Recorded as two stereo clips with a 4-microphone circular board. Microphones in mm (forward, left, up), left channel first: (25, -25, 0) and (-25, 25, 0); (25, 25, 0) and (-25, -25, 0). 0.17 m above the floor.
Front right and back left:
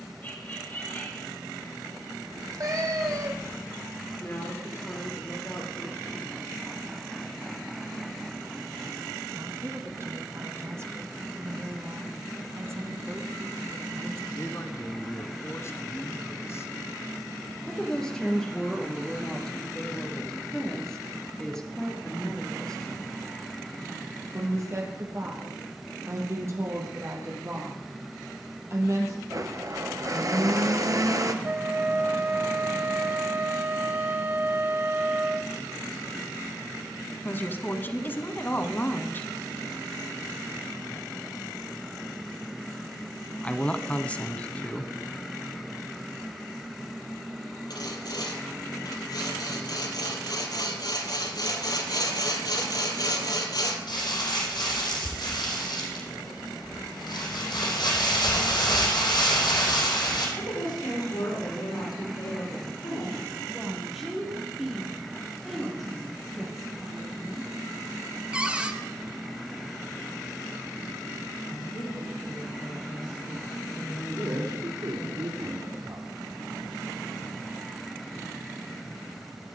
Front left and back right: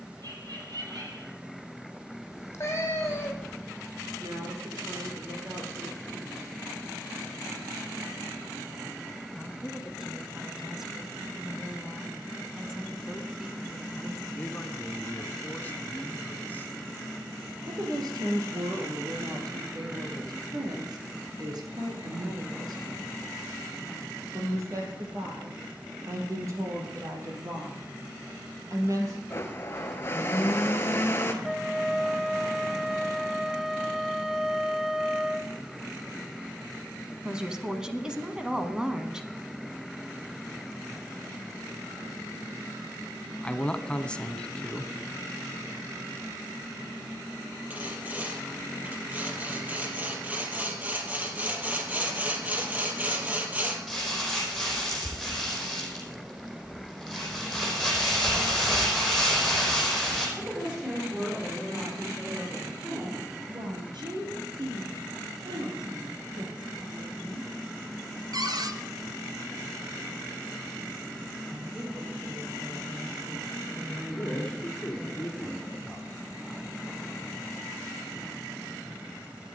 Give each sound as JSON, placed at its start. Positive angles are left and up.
{"t": 0.2, "sound": "laughter", "azimuth_deg": -110, "distance_m": 6.0}
{"t": 2.3, "sound": "a cat meowing", "azimuth_deg": 100, "distance_m": 3.0}
{"t": 4.2, "sound": "a woman speaking", "azimuth_deg": -105, "distance_m": 4.0}
{"t": 9.3, "sound": "a woman speaking", "azimuth_deg": 145, "distance_m": 1.8}
{"t": 14.4, "sound": "a man speaking", "azimuth_deg": -10, "distance_m": 1.7}
{"t": 17.7, "sound": "a woman speaking", "azimuth_deg": -130, "distance_m": 3.5}
{"t": 24.3, "sound": "a woman speaking", "azimuth_deg": -175, "distance_m": 4.0}
{"t": 29.3, "sound": "a blender", "azimuth_deg": 100, "distance_m": 1.4}
{"t": 31.4, "sound": "a flute", "azimuth_deg": 145, "distance_m": 0.6}
{"t": 37.2, "sound": "a woman speaking", "azimuth_deg": -65, "distance_m": 1.4}
{"t": 43.4, "sound": "a man speaking", "azimuth_deg": -5, "distance_m": 1.0}
{"t": 47.7, "sound": "sawing", "azimuth_deg": -70, "distance_m": 2.5}
{"t": 53.9, "sound": "crumpling", "azimuth_deg": -45, "distance_m": 5.0}
{"t": 60.4, "sound": "a woman speaking", "azimuth_deg": -60, "distance_m": 9.5}
{"t": 63.5, "sound": "a woman speaking", "azimuth_deg": -135, "distance_m": 3.5}
{"t": 68.3, "sound": "a cupboard door", "azimuth_deg": -155, "distance_m": 1.3}
{"t": 71.4, "sound": "a woman speaking", "azimuth_deg": -70, "distance_m": 7.5}
{"t": 74.1, "sound": "a man speaking", "azimuth_deg": 110, "distance_m": 4.0}